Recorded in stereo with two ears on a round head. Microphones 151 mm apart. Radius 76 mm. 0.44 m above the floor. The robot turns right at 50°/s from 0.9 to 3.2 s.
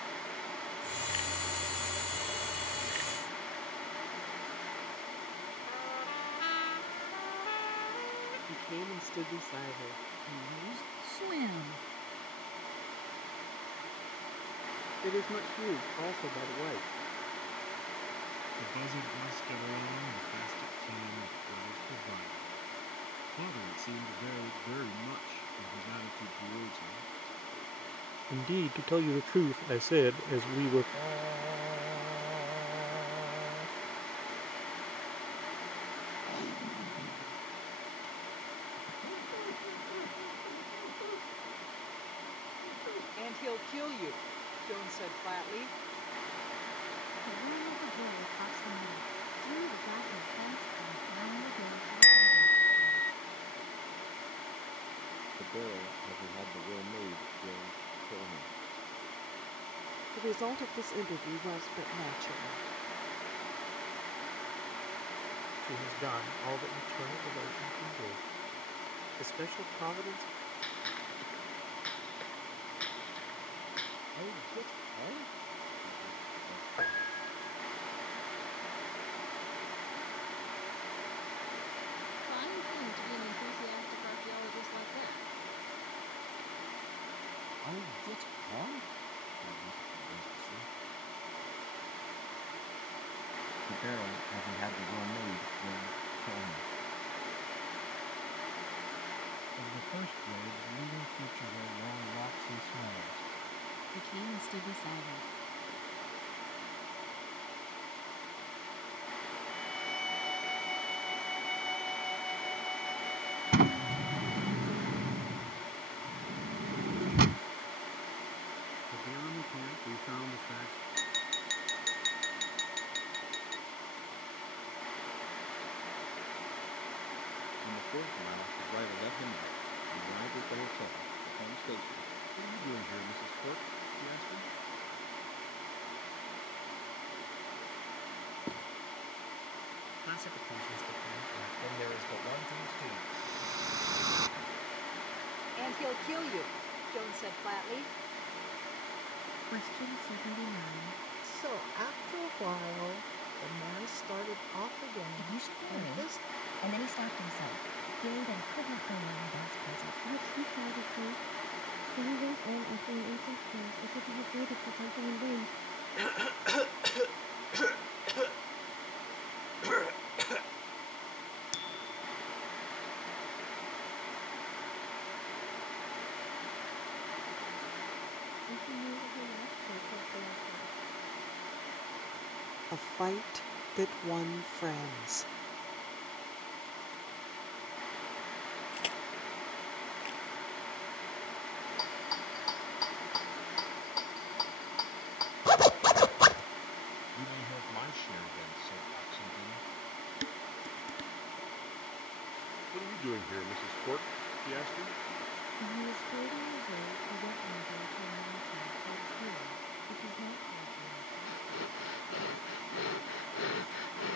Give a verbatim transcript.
He came and stood beside her and used swim. It is much used also by the whites. The buzzard blessed Gabriella and passed it to him with praise provided. Father, it seemed, varied very much in his attitude towards him. Indeed, to tell you the truth, I said, as we were... And he'll kill you, Joan said flatly. They ran like a boy across the meadow, through the blackened fence, and down the hill to the wagon shed. The barrel, having had the will made, will kill him. The result of this interview was but natural. She has done all that maternal devotion can do. The special providence of... Oh, get out, Edward said. Fine thing to be an enthusiastic archaeologist like that. Oh, get on, Edward said restlessly. The barrel, having had the will made, will kill him. Of the first grade, leading features are long walks and smiles. He came and stood beside her. But beyond the camp, we found the tracks. On the fourth mile, the driver let him out and arrived at the hotel, the home station. What are you doing here, Missus Quirk? He asked her. Classifications depend on when there is but one thing to do. And he'll kill you, Joan said flatly. Question seventy-nine. So after a while, the man started off again. If you should marry, this... and then he stopped himself, feeling that he could not go on in Beth's presence. What she saw was true, for he went on after an instant's pause, as if he had waited for something in vain. And she knew that her last hope had failed her. A fight that won friends. You may have my share then, said Oxenden. What are you doing here, Missus Quirk? He asked her. When he was forty years old, he went one day to a mountain called Hilo, which is not far from Naples.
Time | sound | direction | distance
5.7 | a trumpet | 30° left (ahead or behind) | ?
8.5 | a woman speaking | 10° left (ahead or behind) | ?
10.3 | a woman speaking | 60° right (ahead or behind) | ?
15.0 | a woman speaking | 20° left (ahead or behind) | ?
18.6 | a man speaking | 55° right (ahead or behind) | ?
23.4 | a man speaking | 70° left (ahead or behind) | ?
28.3 | a man speaking | 15° right (ahead or behind) | ?
30.9 | singing | 20° right (ahead or behind) | ?
36.2 | tape being pulled | 35° left (ahead or behind) | ?
39.0 | a squeak | 80° left | ?
43.2 | a woman speaking | 5° left (ahead or behind) | ?
47.3 | a woman speaking | 80° left | ?
52.0 | a bell | 10° left (ahead or behind) | ?
55.4 | a man speaking | 5° right (ahead or behind) | ?
60.2 | a woman speaking | 20° right (ahead or behind) | ?
65.6 | a man speaking | 15° right (ahead or behind) | ?
70.6 | a gunshot | 5° left (ahead or behind) | ?
74.1 | a man speaking | 50° right (ahead or behind) | ?
76.8 | a piano | 20° left (ahead or behind) | ?
82.3 | a woman speaking | 60° left (ahead or behind) | ?
87.6 | a man speaking | 35° right (ahead or behind) | ?
93.7 | a man speaking | 15° left (ahead or behind) | ?
99.6 | a man speaking | 35° left (ahead or behind) | ?
103.9 | a woman speaking | 30° left (ahead or behind) | ?
109.5 | a violin | 5° left (ahead or behind) | ?
113.5 | a sliding door | 65° right (ahead or behind) | ?
118.9 | a man speaking | 10° left (ahead or behind) | ?
120.9 | tapping | 5° left (ahead or behind) | ?
127.6 | a man speaking | 70° left (ahead or behind) | ?
132.4 | a man speaking | 75° left (ahead or behind) | ?
138.5 | writing | 10° right (ahead or behind) | ?
140.1 | a man speaking | 55° left (ahead or behind) | ?
141.6 | a man speaking | 50° left (ahead or behind) | ?
143.1 | a whoosh | 20° right (ahead or behind) | ?
145.6 | a woman speaking | 5° right (ahead or behind) | ?
149.5 | a woman speaking | 80° left | ?
151.2 | a woman speaking | 25° right (ahead or behind) | ?
155.2 | a woman speaking | 55° left (ahead or behind) | ?
160.1 | a woman speaking | 50° right (ahead or behind) | ?
166.0 | a cough | 5° left (ahead or behind) | ?
171.5 | a bicycle bell | 90° left | ?
178.5 | a woman speaking | 40° left (ahead or behind) | ?
182.7 | a woman speaking | centre (ahead or behind) | ?
188.7 | crushing | 35° left (ahead or behind) | ?
191.6 | a rattle | 20° left (ahead or behind) | ?
195.4 | a zipper | 25° left (ahead or behind) | ?
197.2 | a man speaking | 25° left (ahead or behind) | ?
200.2 | dishes clattering | 45° right (ahead or behind) | ?
202.7 | a man speaking | 5° left (ahead or behind) | ?
205.6 | a woman speaking | 60° left (ahead or behind) | ?
211.2 | breathing | 85° left | ?